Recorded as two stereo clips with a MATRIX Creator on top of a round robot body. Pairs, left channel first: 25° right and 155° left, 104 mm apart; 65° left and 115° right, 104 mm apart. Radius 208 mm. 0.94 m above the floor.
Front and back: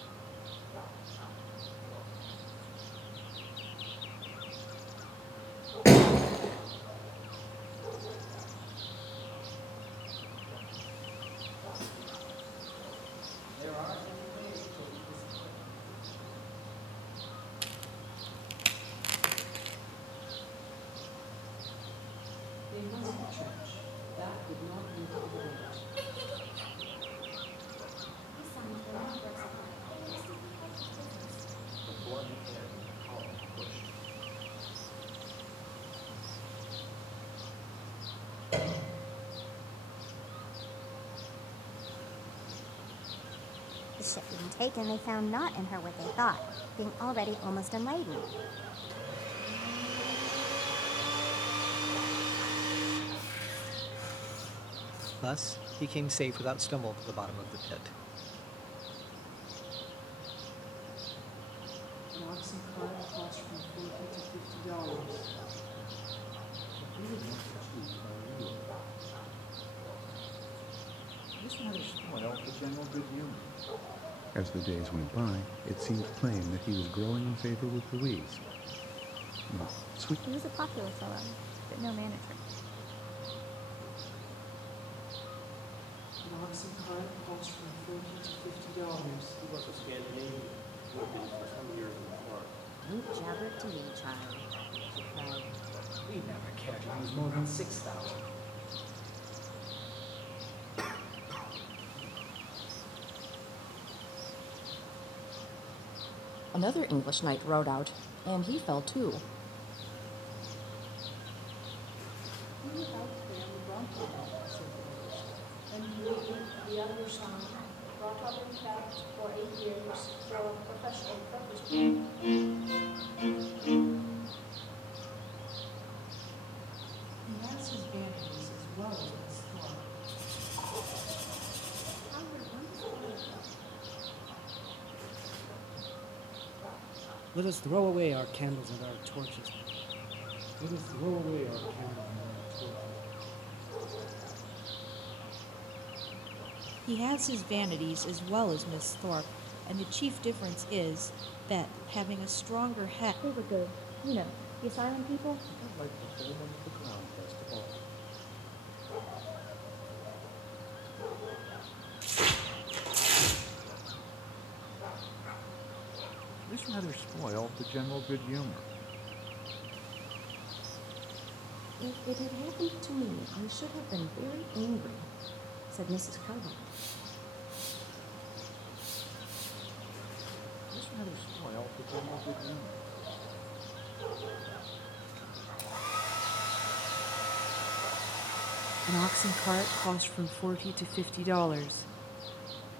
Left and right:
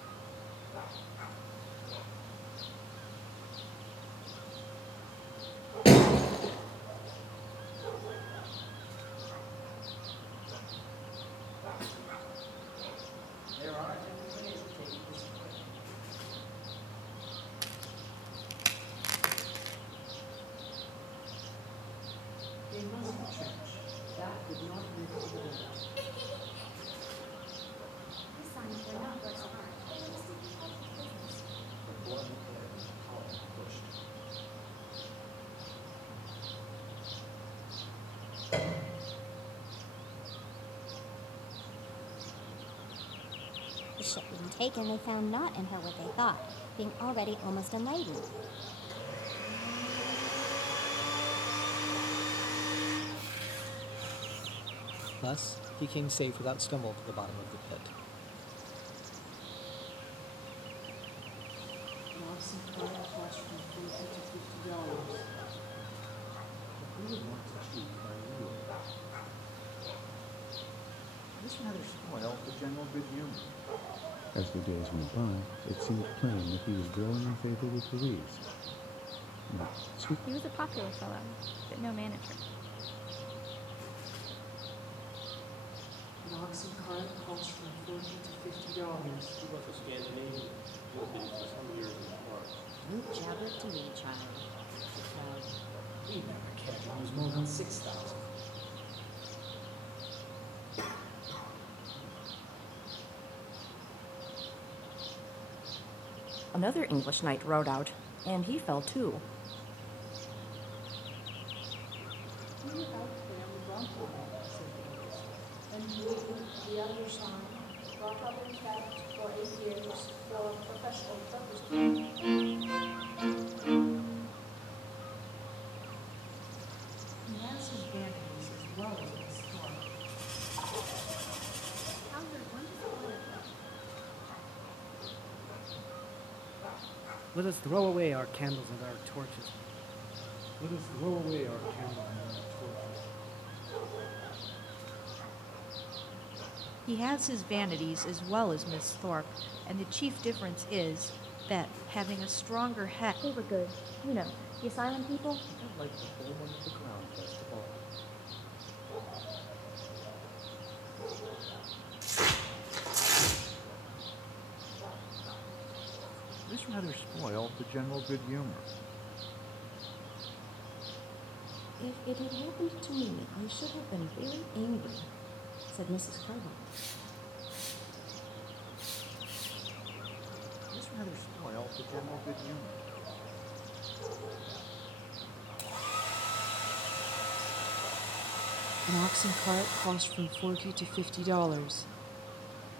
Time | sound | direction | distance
5.8 | breaking glass | 40° left | 0.9 m
11.8 | a snare drum | 140° left | 6.5 m
13.5 | a man speaking | 165° right | 7.5 m
17.6 | a crack | 170° right | 1.1 m
22.7 | a woman speaking | 130° left | 4 m
26.0 | a giggle | 85° left | 2.5 m
28.4 | a woman speaking | 50° right | 5.5 m
31.9 | a man speaking | 125° right | 5 m
38.5 | a piano | 130° left | 4 m
44.0 | a woman speaking | 40° left | 0.6 m
48.8 | a blender | 120° left | 8 m
53.1 | a cupboard door | 80° right | 5 m
55.2 | a man speaking | 75° left | 0.6 m
62.1 | a woman speaking | 35° left | 2.5 m
66.8 | a man speaking | 30° right | 2.5 m
71.4 | a man speaking | 10° left | 1.9 m
74.3 | a man speaking | 65° left | 0.7 m
80.3 | a woman speaking | 135° left | 0.7 m
86.2 | a woman speaking | 5° left | 3.5 m
89.4 | a man speaking | 150° right | 4 m
92.8 | a woman speaking | 145° right | 1.3 m
96.1 | a man speaking | 100° right | 4 m
100.8 | a cough | 65° left | 3 m
106.5 | a woman speaking | straight ahead | 0.8 m
112.6 | a woman speaking | 20° left | 3 m
116.0 | a woman speaking | 155° right | 4.5 m
121.7 | a violin | 30° right | 0.7 m
127.3 | a woman speaking | 130° left | 6.5 m
130.1 | cutlery clinking | 15° right | 6 m
132.1 | a woman speaking | 175° left | 2.5 m
137.3 | a man speaking | 170° left | 0.5 m
140.6 | a man speaking | 170° left | 1.6 m
146.9 | a woman speaking | 170° left | 0.8 m
153.2 | a woman speaking | 155° left | 0.7 m
155.5 | a man speaking | 15° left | 1.6 m
162.0 | tearing paper | 170° right | 1.1 m
166.5 | a man speaking | 20° left | 0.8 m
171.8 | a woman speaking | 105° left | 1.1 m
176.7 | a hiss | 155° left | 7.5 m
180.7 | a man speaking | 10° left | 1.5 m
185.6 | a hair dryer | 30° left | 3.5 m
188.9 | a woman speaking | 90° right | 0.9 m